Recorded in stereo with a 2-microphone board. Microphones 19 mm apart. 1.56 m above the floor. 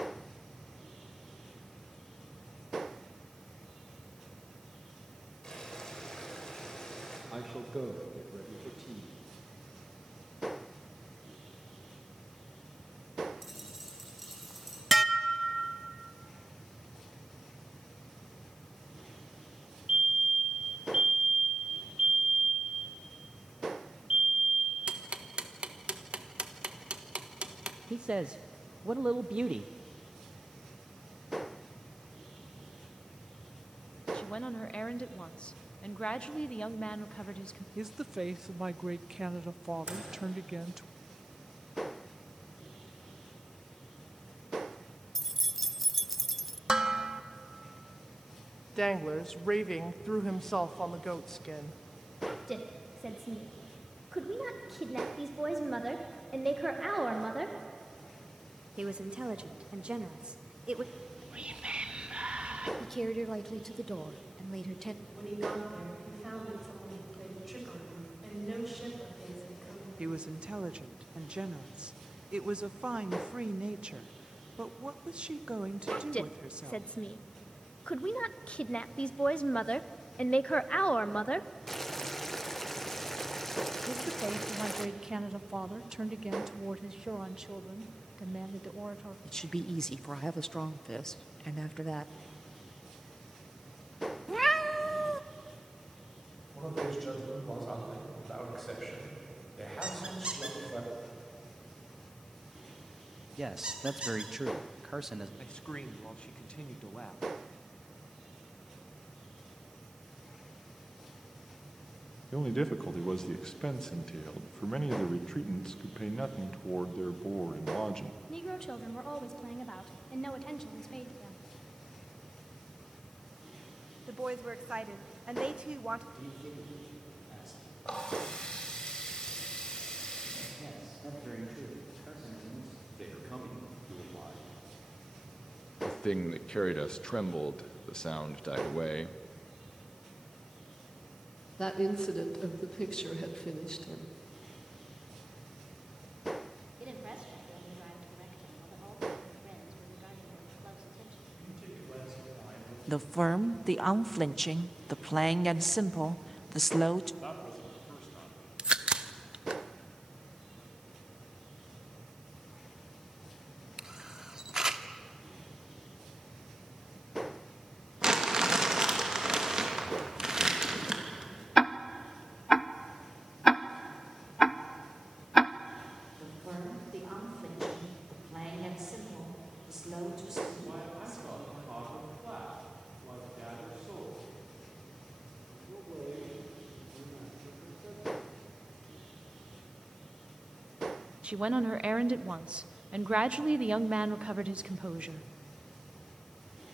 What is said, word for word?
I shall go get ready for tea. He says, "What a little beauty." She went on her errand at once, and gradually the young man recovered his... Is the face of my great Canada father turned again to... Danglars, raving, threw himself on the goat skin. Captain, said Smee, could we not kidnap these boys' mother and make her our mother? He was intelligent and generous. It would... Remember. He carried her lightly to the door and laid her tent... When he got there, he found that someone had played a trick on him, and no ship of his had come. He was intelligent and generous. It was a fine, free nature. But what was she going to Captain, do with herself? Said Smee, could we not kidnap these boys' mother and make her our mother? Is the face of my great Canada father turned again toward his Huron children? Demanded the orator. It should be easy, for I have a strong fist, and after that... One of these gentlemen was ugly, without exception. They had some sort of weapon. Yes, that's very true. Carson is... I screamed while she continued to laugh. The only difficulty was the expense entailed, for many of the retreatants could pay nothing toward their board and lodging. Negro children were always playing about, and no attention was paid to them. The boys were excited, and they too wanted to... Yes, that's very true. They are coming, he replied. The thing that carried us trembled. The sound died away. That incident of the picture had finished him. It impressed him when he arrived to Recton, while all his friends were regarding him with close attention. The firm, the unflinching, the plain and simple, the slow... T- that wasn't the first time. She went on her errand at once, and gradually the young man recovered his composure.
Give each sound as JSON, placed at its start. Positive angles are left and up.
{"t": 5.4, "sound": "boiling", "side_deg": 40, "distance_m": 6.0}
{"t": 7.3, "sound": "a man speaking", "side_deg": -10, "distance_m": 2.0}
{"t": 13.4, "sound": "a dropped coin", "side_deg": -10, "distance_m": 6.5}
{"t": 14.9, "sound": "dishes clattering", "side_deg": -5, "distance_m": 1.0}
{"t": 19.9, "sound": "a fire alarm", "side_deg": -40, "distance_m": 6.0}
{"t": 24.9, "sound": "ticking", "side_deg": -80, "distance_m": 1.4}
{"t": 27.9, "sound": "a man speaking", "side_deg": -60, "distance_m": 0.6}
{"t": 34.1, "sound": "a woman speaking", "side_deg": 75, "distance_m": 1.1}
{"t": 37.8, "sound": "a woman speaking", "side_deg": -25, "distance_m": 0.6}
{"t": 39.9, "sound": "a microwave", "side_deg": -70, "distance_m": 4.0}
{"t": 45.1, "sound": "keys jangling", "side_deg": 15, "distance_m": 0.5}
{"t": 46.7, "sound": "dishes clattering", "side_deg": -35, "distance_m": 1.6}
{"t": 48.8, "sound": "a woman speaking", "side_deg": 20, "distance_m": 0.9}
{"t": 52.3, "sound": "a woman speaking", "side_deg": -10, "distance_m": 1.6}
{"t": 58.8, "sound": "a woman speaking", "side_deg": -70, "distance_m": 1.6}
{"t": 60.9, "sound": "whispering", "side_deg": -70, "distance_m": 2.0}
{"t": 62.8, "sound": "a woman speaking", "side_deg": 20, "distance_m": 1.4}
{"t": 65.1, "sound": "a woman speaking", "side_deg": -5, "distance_m": 8.0}
{"t": 70.0, "sound": "a woman speaking", "side_deg": -60, "distance_m": 0.9}
{"t": 75.9, "sound": "a woman speaking", "side_deg": 85, "distance_m": 0.8}
{"t": 81.7, "sound": "boiling", "side_deg": 15, "distance_m": 1.1}
{"t": 83.9, "sound": "a woman speaking", "side_deg": -30, "distance_m": 1.1}
{"t": 89.2, "sound": "a woman speaking", "side_deg": 30, "distance_m": 0.8}
{"t": 94.3, "sound": "a cat meowing", "side_deg": 20, "distance_m": 0.8}
{"t": 96.5, "sound": "a man speaking", "side_deg": 15, "distance_m": 7.5}
{"t": 99.8, "sound": "a squeak", "side_deg": -65, "distance_m": 2.5}
{"t": 103.4, "sound": "a man speaking", "side_deg": -20, "distance_m": 1.0}
{"t": 105.4, "sound": "a man speaking", "side_deg": 60, "distance_m": 1.5}
{"t": 112.3, "sound": "a man speaking", "side_deg": 35, "distance_m": 1.5}
{"t": 118.3, "sound": "a woman speaking", "side_deg": 30, "distance_m": 1.6}
{"t": 124.1, "sound": "a woman speaking", "side_deg": -65, "distance_m": 1.2}
{"t": 126.2, "sound": "a man speaking", "side_deg": -15, "distance_m": 5.5}
{"t": 127.8, "sound": "a running tap", "side_deg": 55, "distance_m": 5.0}
{"t": 130.6, "sound": "a man speaking", "side_deg": -10, "distance_m": 3.5}
{"t": 132.9, "sound": "a man speaking", "side_deg": -10, "distance_m": 5.5}
{"t": 135.8, "sound": "a man speaking", "side_deg": 45, "distance_m": 0.8}
{"t": 141.6, "sound": "a woman speaking", "side_deg": 40, "distance_m": 2.0}
{"t": 146.8, "sound": "a woman speaking", "side_deg": -65, "distance_m": 4.0}
{"t": 151.4, "sound": "a man speaking", "side_deg": -25, "distance_m": 7.0}
{"t": 152.9, "sound": "a woman speaking", "side_deg": 15, "distance_m": 0.7}
{"t": 157.2, "sound": "a man speaking", "side_deg": 30, "distance_m": 4.0}
{"t": 158.6, "sound": "a crack", "side_deg": -60, "distance_m": 0.8}
{"t": 163.8, "sound": "a camera shutter", "side_deg": -30, "distance_m": 1.2}
{"t": 168.0, "sound": "crumpling", "side_deg": -35, "distance_m": 3.0}
{"t": 171.6, "sound": "ticking", "side_deg": 20, "distance_m": 0.6}
{"t": 176.2, "sound": "a woman speaking", "side_deg": -25, "distance_m": 5.0}
{"t": 180.6, "sound": "a man speaking", "side_deg": -55, "distance_m": 4.5}
{"t": 185.5, "sound": "a man speaking", "side_deg": -40, "distance_m": 4.5}
{"t": 191.2, "sound": "a woman speaking", "side_deg": -75, "distance_m": 0.9}